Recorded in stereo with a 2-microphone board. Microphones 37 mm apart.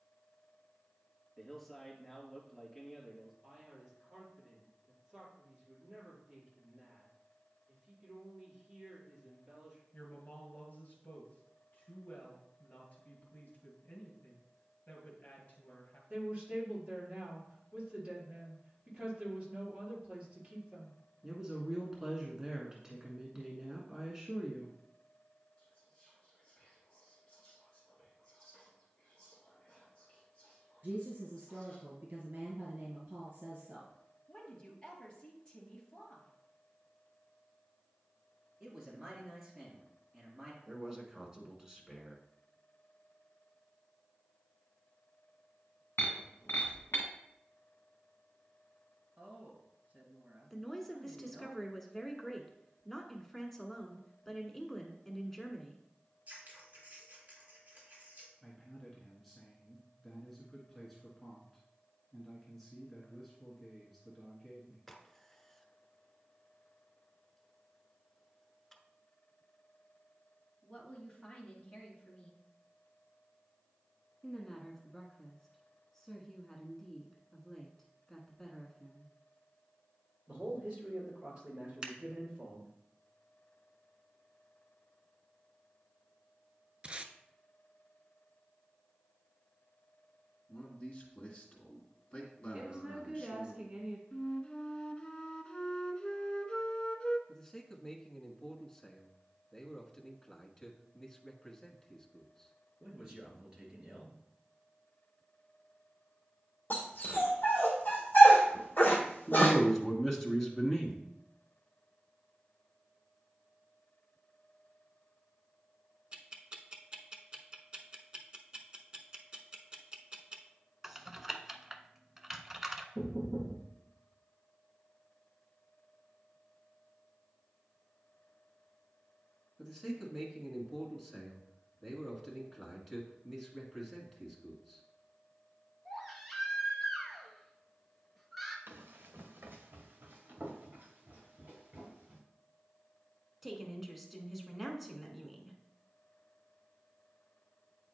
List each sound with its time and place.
1.4 s a man speaking: 5° left (ahead or behind), 2.5 m
3.4 s a man speaking: 15° right (ahead or behind), 3.5 m
9.9 s a woman speaking: 50° left (ahead or behind), 2 m
16.1 s a woman speaking: 25° right (ahead or behind), 3 m
21.2 s a woman speaking: 10° right (ahead or behind), 1.1 m
25.6 s whispering: 25° left (ahead or behind), 2.5 m
30.8 s a woman speaking: 50° right (ahead or behind), 2.0 m
34.3 s a woman speaking: 25° left (ahead or behind), 2 m
38.6 s a man speaking: 15° right (ahead or behind), 2.5 m
40.6 s a man speaking: 15° right (ahead or behind), 1.4 m
46.0 s breaking glass: 60° left (ahead or behind), 2.0 m
49.2 s a woman speaking: 40° right (ahead or behind), 2.0 m
50.5 s a woman speaking: 10° left (ahead or behind), 1.0 m
56.3 s scissors: 45° right (ahead or behind), 3 m
58.4 s a man speaking: 5° left (ahead or behind), 1.3 m
64.9 s a crack: 5° left (ahead or behind), 0.9 m
70.6 s a woman speaking: 20° left (ahead or behind), 2 m
74.2 s a woman speaking: 10° left (ahead or behind), 1.1 m
80.3 s a man speaking: 30° right (ahead or behind), 3.5 m
81.8 s scissors: 20° right (ahead or behind), 0.9 m
86.8 s tape being pulled: 30° right (ahead or behind), 0.5 m
90.5 s a man speaking: 35° left (ahead or behind), 1.8 m
92.5 s a woman speaking: 25° right (ahead or behind), 1.1 m
94.1 s a flute: 25° left (ahead or behind), 0.6 m
97.3 s a man speaking: 15° left (ahead or behind), 1.1 m
102.8 s a man speaking: 15° right (ahead or behind), 2.5 m
106.7 s a dog barking: 50° left (ahead or behind), 1.7 m
109.3 s a man speaking: 10° left (ahead or behind), 1.5 m
116.1 s ticking: 25° right (ahead or behind), 0.8 m
120.8 s typing on a keyboard: 10° right (ahead or behind), 0.5 m
123.0 s knocking: 5° left (ahead or behind), 3 m
129.6 s a man speaking: 5° left (ahead or behind), 1.6 m
135.8 s a baby crying: 5° left (ahead or behind), 1.5 m
138.7 s running footsteps: 70° right (ahead or behind), 1.2 m; by 142.2 s 50° right (ahead or behind), 3 m
143.4 s a woman speaking: 5° right (ahead or behind), 1.1 m